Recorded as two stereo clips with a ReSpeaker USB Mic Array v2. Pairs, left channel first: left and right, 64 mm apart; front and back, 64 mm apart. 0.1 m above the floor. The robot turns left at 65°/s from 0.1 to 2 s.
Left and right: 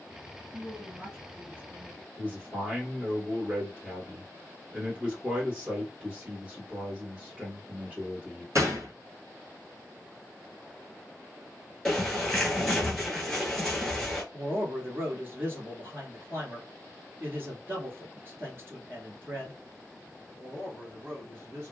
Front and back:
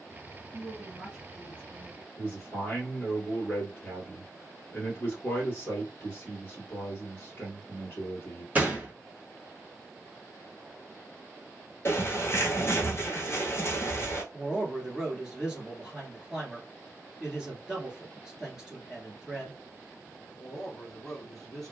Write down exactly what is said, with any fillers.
It was a fine oval red tabby, and it was quite a sight to see the surprising strength and agility. Moreover, the road is visible behind the climber. It is of double thickness thanks to an added thread. Moreover, the road is visible.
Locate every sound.
0.5 s a woman speaking: 60° right, 2 m; by 2.1 s 160° right, 2 m
2.2 s a man speaking: 40° right, 1.5 m
8.6 s a gunshot: 120° right, 1.3 m
11.8 s a bird: 10° left, 0.9 m
14.3 s a man speaking: 105° right, 1.5 m
20.3 s a man speaking: 80° right, 1.9 m